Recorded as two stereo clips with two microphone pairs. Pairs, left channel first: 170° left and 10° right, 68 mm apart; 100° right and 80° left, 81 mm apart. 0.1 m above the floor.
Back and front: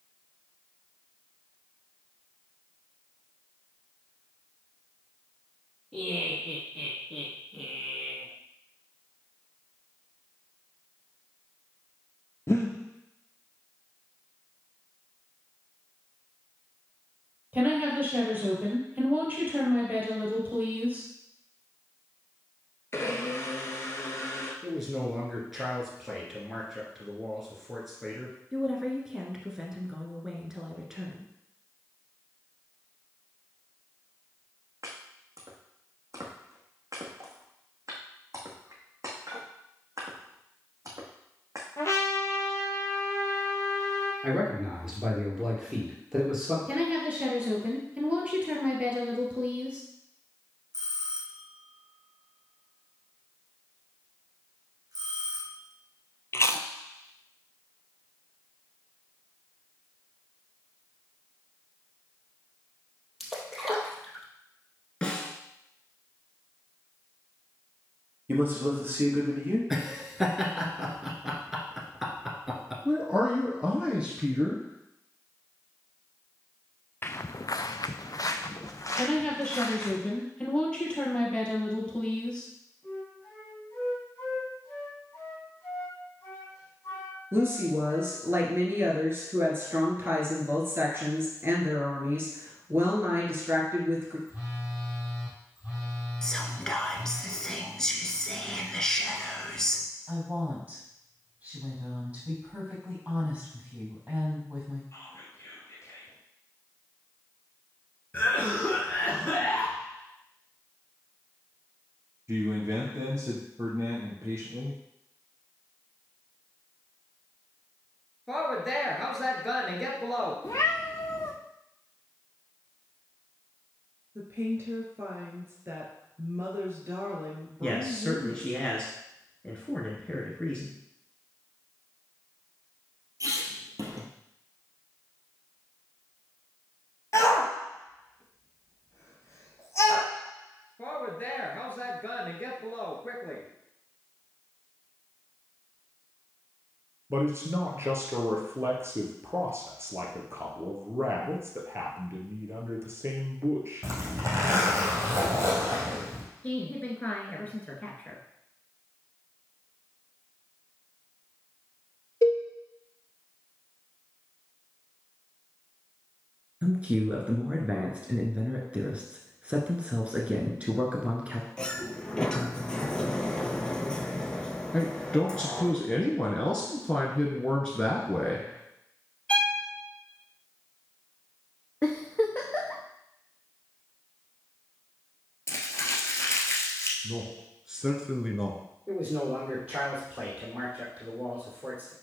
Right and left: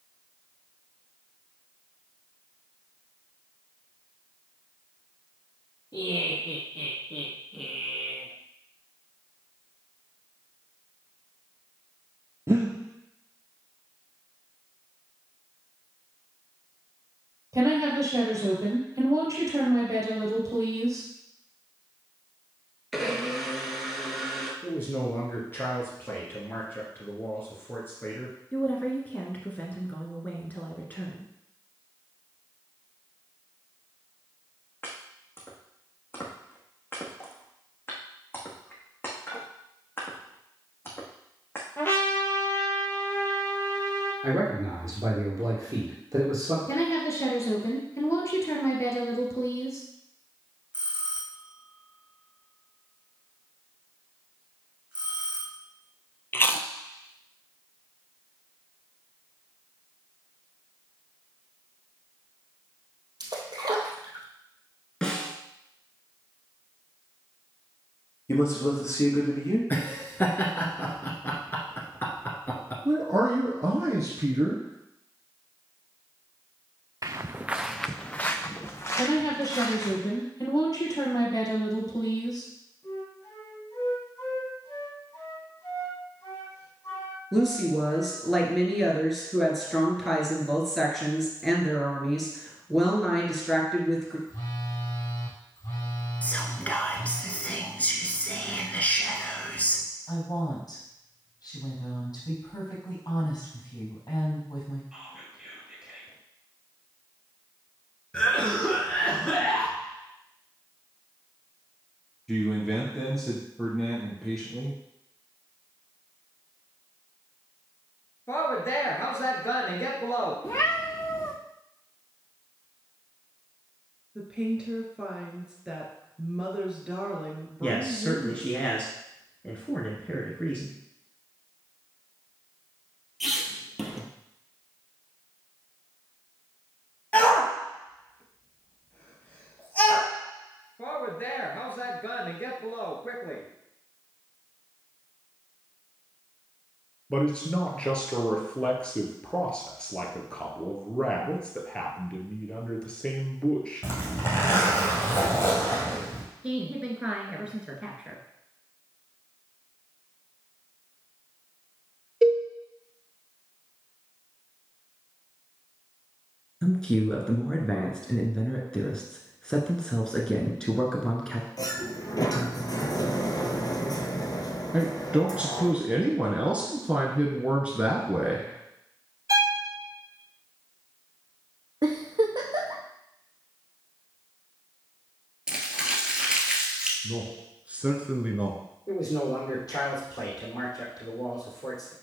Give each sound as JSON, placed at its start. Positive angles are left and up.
{"t": 5.9, "sound": "laughter", "azimuth_deg": -105, "distance_m": 2.5}
{"t": 12.5, "sound": "breathing", "azimuth_deg": 130, "distance_m": 1.4}
{"t": 17.5, "sound": "a woman speaking", "azimuth_deg": 50, "distance_m": 2.5}
{"t": 22.9, "sound": "a blender", "azimuth_deg": 170, "distance_m": 1.3}
{"t": 24.6, "sound": "a man speaking", "azimuth_deg": -90, "distance_m": 1.8}
{"t": 28.5, "sound": "a woman speaking", "azimuth_deg": -75, "distance_m": 1.5}
{"t": 34.8, "sound": "chopping", "azimuth_deg": -40, "distance_m": 1.9}
{"t": 41.8, "sound": "a trumpet", "azimuth_deg": -155, "distance_m": 1.3}
{"t": 44.2, "sound": "a man speaking", "azimuth_deg": 70, "distance_m": 2.5}
{"t": 46.7, "sound": "a woman speaking", "azimuth_deg": -70, "distance_m": 1.6}
{"t": 50.7, "sound": "a bell", "azimuth_deg": 5, "distance_m": 1.6}
{"t": 56.3, "sound": "chewing", "azimuth_deg": -155, "distance_m": 0.5}
{"t": 63.2, "sound": "a splash", "azimuth_deg": 80, "distance_m": 1.9}
{"t": 65.0, "sound": "a snare drum", "azimuth_deg": -160, "distance_m": 1.1}
{"t": 68.3, "sound": "a man speaking", "azimuth_deg": -60, "distance_m": 2.5}
{"t": 69.7, "sound": "laughter", "azimuth_deg": -85, "distance_m": 1.5}
{"t": 72.8, "sound": "a man speaking", "azimuth_deg": 60, "distance_m": 1.7}
{"t": 77.0, "sound": "footsteps", "azimuth_deg": 115, "distance_m": 0.6}
{"t": 79.0, "sound": "a woman speaking", "azimuth_deg": -120, "distance_m": 2.0}
{"t": 82.8, "sound": "a flute", "azimuth_deg": -145, "distance_m": 3.0}
{"t": 87.3, "sound": "a woman speaking", "azimuth_deg": -10, "distance_m": 2.0}
{"t": 94.3, "sound": "a phone buzzing", "azimuth_deg": -100, "distance_m": 2.5}
{"t": 96.2, "sound": "whispering", "azimuth_deg": -125, "distance_m": 1.1}
{"t": 100.1, "sound": "a woman speaking", "azimuth_deg": -75, "distance_m": 3.5}
{"t": 104.9, "sound": "whispering", "azimuth_deg": 160, "distance_m": 1.9}
{"t": 108.1, "sound": "a cough", "azimuth_deg": -165, "distance_m": 1.4}
{"t": 112.3, "sound": "a man speaking", "azimuth_deg": -5, "distance_m": 1.9}
{"t": 118.3, "sound": "a woman speaking", "azimuth_deg": -100, "distance_m": 2.0}
{"t": 120.4, "sound": "a cat meowing", "azimuth_deg": -150, "distance_m": 1.8}
{"t": 124.2, "sound": "a woman speaking", "azimuth_deg": 10, "distance_m": 1.8}
{"t": 127.6, "sound": "a man speaking", "azimuth_deg": -140, "distance_m": 1.4}
{"t": 133.2, "sound": "a squeak", "azimuth_deg": -5, "distance_m": 1.4}
{"t": 137.1, "sound": "a shout", "azimuth_deg": -165, "distance_m": 2.5}
{"t": 140.8, "sound": "a woman speaking", "azimuth_deg": -150, "distance_m": 1.6}
{"t": 147.1, "sound": "a man speaking", "azimuth_deg": -25, "distance_m": 1.6}
{"t": 153.8, "sound": "a zipper", "azimuth_deg": -45, "distance_m": 2.5}
{"t": 156.4, "sound": "a woman speaking", "azimuth_deg": 140, "distance_m": 1.6}
{"t": 162.2, "sound": "a cowbell", "azimuth_deg": 160, "distance_m": 1.7}
{"t": 166.6, "sound": "a man speaking", "azimuth_deg": -30, "distance_m": 1.3}
{"t": 171.6, "sound": "a sliding door", "azimuth_deg": -115, "distance_m": 0.8}
{"t": 174.7, "sound": "a man speaking", "azimuth_deg": 120, "distance_m": 1.3}
{"t": 179.3, "sound": "a violin", "azimuth_deg": 100, "distance_m": 2.5}
{"t": 181.8, "sound": "a giggle", "azimuth_deg": 100, "distance_m": 1.6}
{"t": 185.5, "sound": "crumpling", "azimuth_deg": 155, "distance_m": 1.4}
{"t": 187.0, "sound": "a man speaking", "azimuth_deg": 55, "distance_m": 1.1}
{"t": 188.9, "sound": "a man speaking", "azimuth_deg": -75, "distance_m": 3.0}